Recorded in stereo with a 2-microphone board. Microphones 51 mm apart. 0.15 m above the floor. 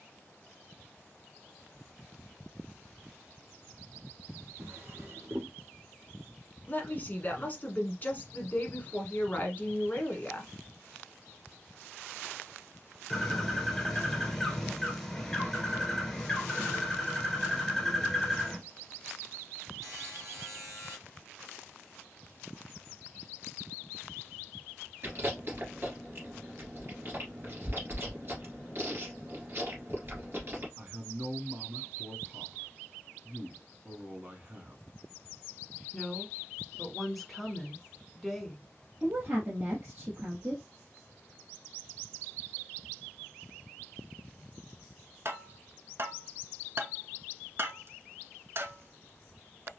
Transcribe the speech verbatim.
Let me see, that must have been just the day before he arrived in Euralia. No mama or papa. You are all I have. No, but one's coming. Dave. And what happened next? She prompted.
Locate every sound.
4.6 s a drawer: 45° right (ahead or behind), 3 m
6.7 s a woman speaking: 35° left (ahead or behind), 1.4 m
13.1 s a bird: 5° left (ahead or behind), 1.6 m
19.8 s a buzzer: 65° right (ahead or behind), 3 m
25.0 s chewing: 45° right (ahead or behind), 2.5 m
30.8 s a man speaking: 25° right (ahead or behind), 1.2 m
35.9 s a woman speaking: 5° left (ahead or behind), 1.3 m
39.0 s a woman speaking: 40° right (ahead or behind), 2 m
45.2 s tapping: 50° right (ahead or behind), 0.7 m